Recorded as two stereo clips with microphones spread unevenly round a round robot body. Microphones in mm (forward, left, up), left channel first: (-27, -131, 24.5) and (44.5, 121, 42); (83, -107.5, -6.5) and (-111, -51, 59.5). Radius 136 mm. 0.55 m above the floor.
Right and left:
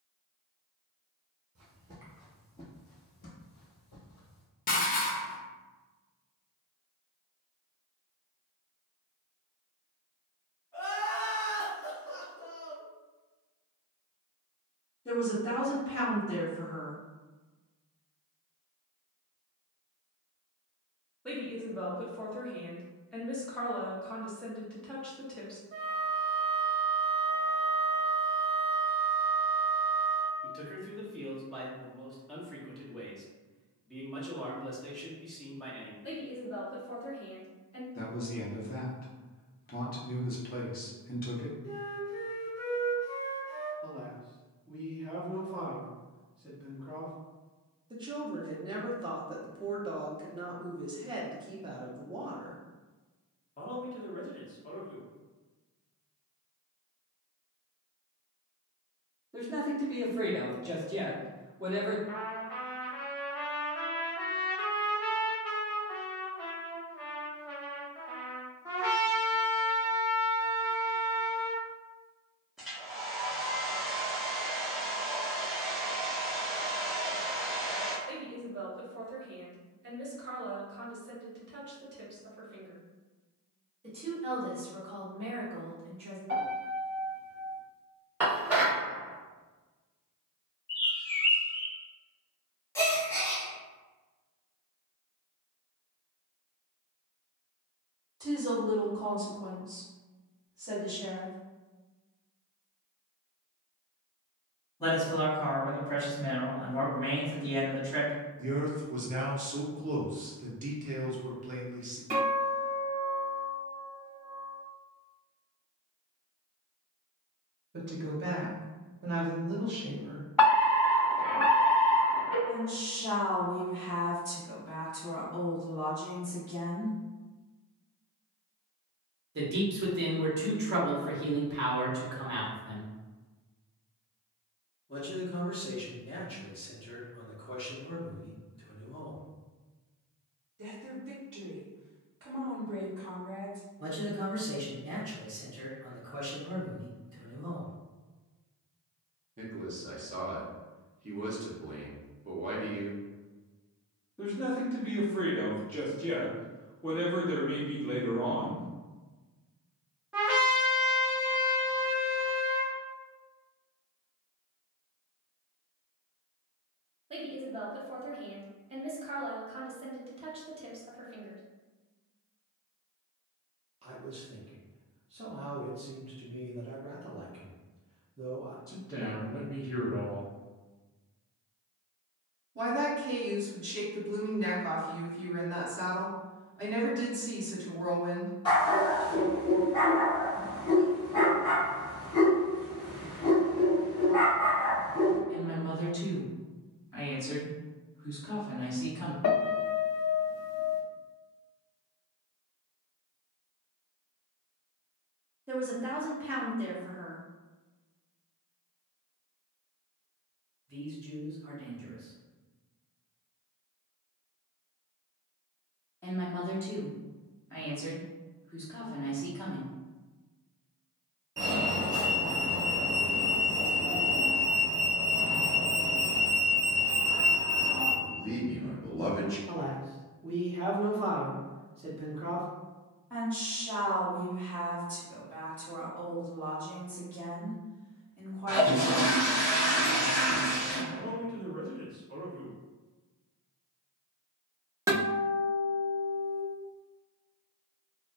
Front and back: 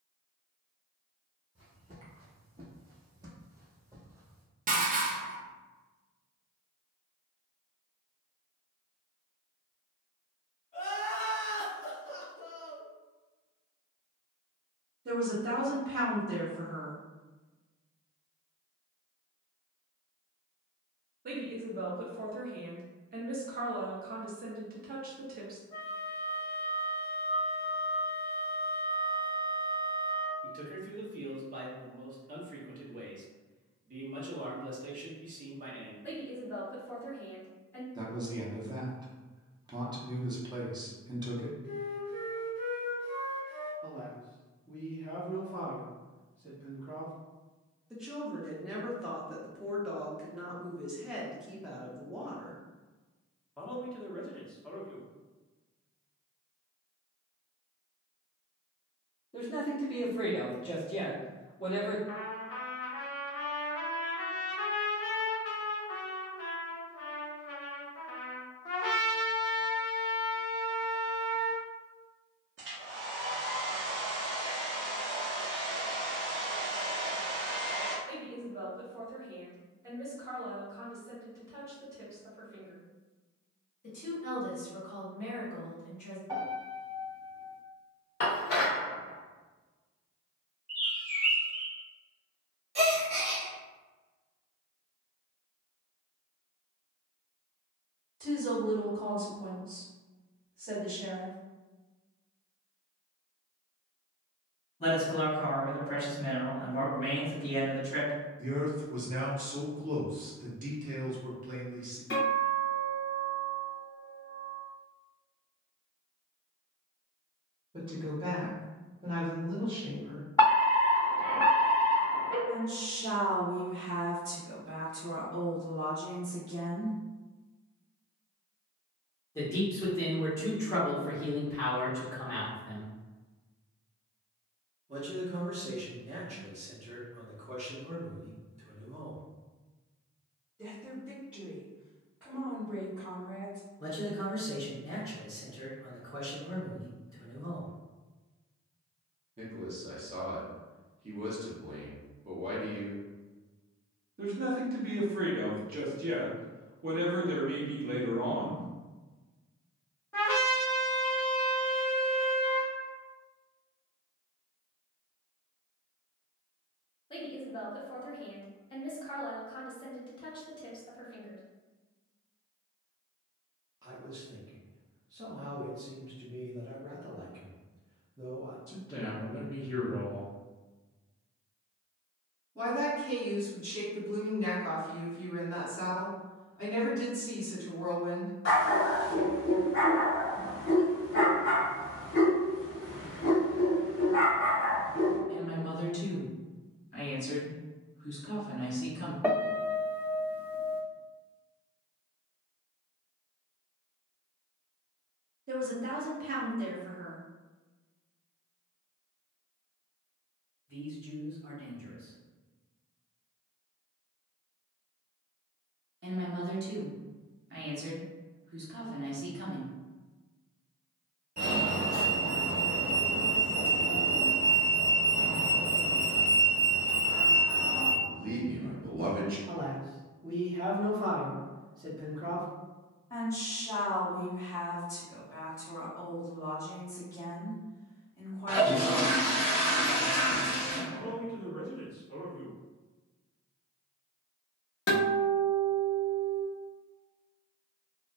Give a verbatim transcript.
There was a thousand pound there for her. Lady Isabel put forth her hand, and Miss Carlyle condescended to touch the tips. He took her through the fields by the most unfrequented ways, being much alarmed lest they should be seen by any. Lady Isabel put forth her hand, and that was the end of that. Dot knew his place and took it. Alas, we have no fire, said Pencroft. The children had never thought that the poor dog could not move his head to keep out of the water. Follow me to the residence, all of you. There's nothing to be afraid of just yet. Whatever... Lady Isabel put forth her hand, and Miss Carlyle condescended to touch the tips of her finger. The two eldest were called Marigold and Tres... "'Tis of little consequence," said the sheriff. "Let us fill our car with the precious mineral and what remains at the end of the trip." The earth was now so close the details were plainly seen. But to go back, and out of the little shaper... "And shall we have to go back to our old lodgings again?" The deeps within were too troubled for healing power to come out of them. Much of the conversation naturally centered on the question of removing to a new home. Death or victory? Come on, brave comrades. Much of the conversation naturally centered on the question of removing to a new home. Nicholas, I saw it. He was to blame. But why do you... There's nothing to be afraid of just yet, whatever there may be later on. Lady Isabel put forth her hand, and Miss Carlyle condescended to touch the tips of her fingers. I was thinking. Somehow it seems to me that I rather like him, though I... Sit down, let me hear it all. Why, that cayuse would shake the blooming neck off you if you were in that saddle. I never did see such a whirlwind. And my mother, too, I answered, whose coffin I see come. There was a thousand pound there for her. These Jews are dangerous. And my mother, too, I answered, whose coffin I see coming. Believe me, my beloved... Alas, we have no fire, said Pencroft. And shall we have to go back to our old lodgings again? Inquired... Follow me to the residence, all of you.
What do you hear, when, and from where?
1.6 s footsteps: 125° left, 0.8 m; by 4.5 s 125° right, 1.3 m
4.7 s dishes clattering: 140° right, 0.5 m
10.7 s crying: 30° right, 1.7 m
15.1 s a woman speaking: 160° right, 1.0 m
21.2 s a woman speaking: straight behind, 0.6 m
25.7 s a flute: 35° left, 0.6 m
30.4 s a man speaking: straight behind, 0.7 m
36.0 s a woman speaking: 60° right, 1.5 m
38.0 s a man speaking: 115° right, 0.8 m
41.6 s a flute: 45° right, 1.6 m
43.8 s a man speaking: 15° right, 1.2 m
47.9 s a woman speaking: 25° left, 0.6 m
53.6 s a man speaking: 75° right, 0.8 m
59.3 s a man speaking: straight ahead, 1.0 m
62.1 s a trumpet: 20° right, 0.7 m
68.7 s a trumpet: 5° right, 0.9 m
72.6 s a hair dryer: 165° left, 0.8 m
78.1 s a woman speaking: 70° left, 1.0 m
83.8 s a woman speaking: 10° left, 1.2 m
86.3 s a piano: 80° left, 1.2 m
88.2 s dishes clattering: 10° right, 1.2 m
90.7 s a bird: 140° right, 1.0 m
92.8 s a gasp: 145° right, 0.9 m
98.2 s a woman speaking: 140° left, 1.3 m
104.8 s a man speaking: 30° right, 1.7 m
108.4 s a man speaking: 115° left, 0.7 m
112.1 s a guitar: 10° left, 1.1 m
117.7 s a woman speaking: 85° left, 0.8 m
120.4 s a fire alarm: 25° right, 2.0 m
122.5 s a woman speaking: 175° right, 1.4 m
129.3 s a man speaking: 35° left, 0.9 m
134.9 s a man speaking: 140° right, 1.0 m
140.6 s a woman speaking: 60° left, 0.8 m
143.8 s a man speaking: 25° left, 1.6 m
149.4 s a man speaking: 105° left, 0.7 m
154.2 s a man speaking: 170° right, 0.8 m
160.1 s a trumpet: 15° right, 1.1 m
167.1 s a woman speaking: 10° left, 0.8 m
173.8 s a man speaking: 75° left, 0.6 m
178.7 s a man speaking: 45° right, 0.7 m
182.6 s a woman speaking: 40° left, 1.6 m
188.4 s a dog barking: 35° right, 1.0 m
195.3 s a woman speaking: 35° right, 1.7 m
199.2 s a piano: 105° right, 0.6 m
205.5 s a woman speaking: 155° left, 0.7 m
210.7 s a man speaking: 40° left, 1.4 m
216.0 s a woman speaking: 175° right, 0.9 m
221.4 s a fire alarm: 135° left, 1.6 m
228.0 s a man speaking: 165° right, 0.7 m
229.5 s a man speaking: 75° left, 0.7 m
233.1 s a woman speaking: 35° right, 1.0 m
238.5 s a toilet flushing: 45° right, 1.3 m
240.9 s a man speaking: 30° left, 1.7 m
244.9 s a guitar: 5° right, 0.8 m